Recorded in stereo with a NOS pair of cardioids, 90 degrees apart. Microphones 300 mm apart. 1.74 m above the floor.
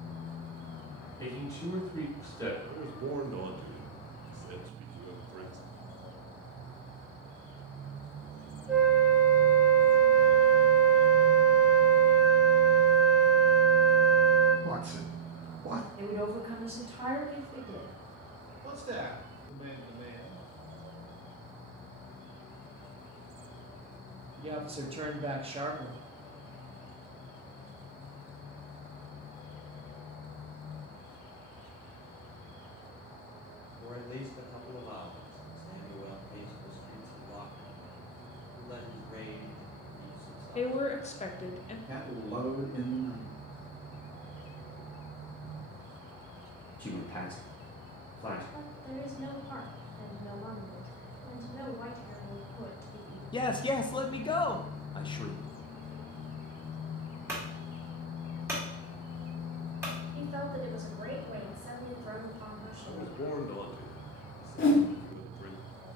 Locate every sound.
1.2 s a man speaking: 10° left, 1.7 m
2.6 s a man speaking: 55° right, 0.9 m
8.7 s a flute: 5° right, 1.4 m
14.6 s a man speaking: 35° right, 0.7 m
16.0 s a woman speaking: 20° right, 1.2 m
18.6 s a man speaking: 25° right, 1.3 m
24.4 s a woman speaking: 20° right, 0.9 m
33.8 s a man speaking: 50° left, 1.9 m
40.5 s a woman speaking: 25° left, 0.6 m
41.9 s a man speaking: 15° right, 1.4 m
46.8 s a man speaking: 15° left, 1.0 m
48.5 s a woman speaking: 10° left, 1.6 m
53.3 s a man speaking: 15° left, 0.5 m
57.3 s a clunk: 10° right, 1.6 m
60.1 s a woman speaking: 20° right, 1.8 m
62.8 s a man speaking: 35° left, 0.8 m
64.6 s a whoosh: 40° left, 0.9 m